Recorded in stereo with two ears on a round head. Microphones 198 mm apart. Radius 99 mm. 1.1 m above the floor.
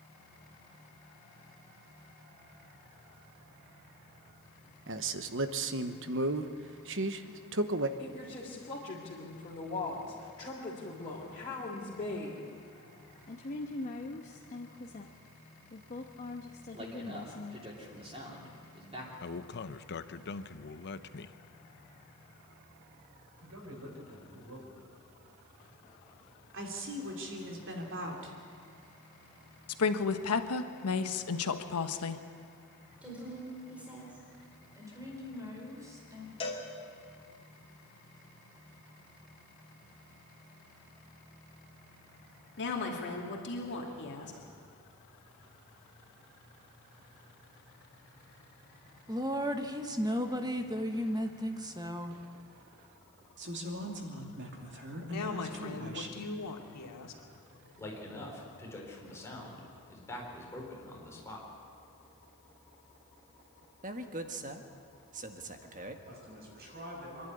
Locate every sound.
4.9 s a man speaking: 60° right (ahead or behind), 1.1 m
8.0 s a woman speaking: 35° left (ahead or behind), 3 m
13.3 s a woman speaking: 35° left (ahead or behind), 1.0 m
16.7 s a man speaking: 30° right (ahead or behind), 3.5 m
19.2 s a man speaking: 50° left (ahead or behind), 0.9 m
23.4 s a man speaking: 80° right, 5.5 m
26.5 s a woman speaking: 60° right (ahead or behind), 3.5 m
29.7 s a woman speaking: 70° left (ahead or behind), 1.3 m
33.0 s a woman speaking: 5° right (ahead or behind), 4.5 m
34.8 s a woman speaking: 15° right (ahead or behind), 5 m
36.4 s a cowbell: 25° left (ahead or behind), 2.5 m
42.6 s a woman speaking: 55° left (ahead or behind), 2.5 m
49.1 s a woman speaking: 20° right (ahead or behind), 1.4 m
53.4 s a woman speaking: 55° right (ahead or behind), 3 m
55.1 s a woman speaking: 80° left, 2.5 m
57.8 s a man speaking: 10° left (ahead or behind), 4.5 m
63.8 s a man speaking: 35° right (ahead or behind), 1.5 m
66.0 s a man speaking: 45° right (ahead or behind), 6.5 m